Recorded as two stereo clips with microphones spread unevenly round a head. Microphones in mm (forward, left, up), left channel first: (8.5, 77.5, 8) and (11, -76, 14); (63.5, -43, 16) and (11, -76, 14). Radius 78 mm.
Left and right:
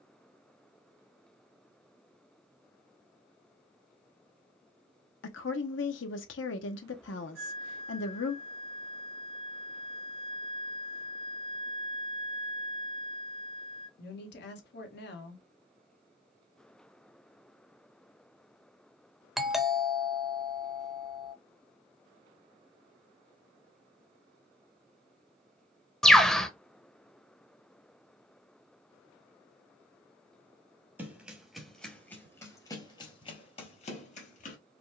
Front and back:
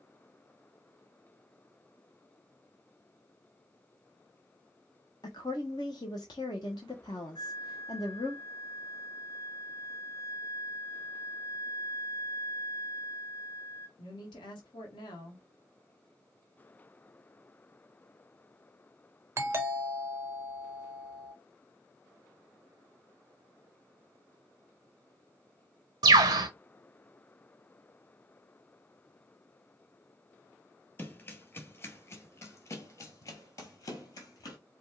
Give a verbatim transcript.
Accordingly he was carried into the palace, and the room No need to ask for it now.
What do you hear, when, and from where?
5.2 s a woman speaking: 85° left, 0.8 m
7.3 s a flute: 75° left, 2.5 m
14.0 s a woman speaking: 65° left, 1.6 m
19.4 s a doorbell: straight behind, 0.6 m
26.0 s a bird: straight behind, 0.6 m
31.0 s running footsteps: 15° right, 1.9 m; by 34.6 s 60° left, 2.5 m